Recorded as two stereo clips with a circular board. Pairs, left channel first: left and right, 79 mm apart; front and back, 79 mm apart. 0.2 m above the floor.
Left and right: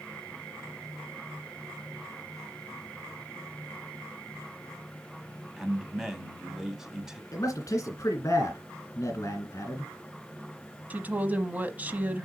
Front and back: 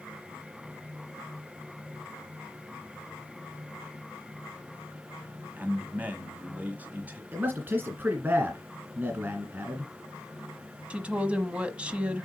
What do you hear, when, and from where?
5.6 s a man speaking: 160° right, 1.5 m
7.3 s a man speaking: 120° left, 2.0 m
10.9 s a woman speaking: 125° right, 1.1 m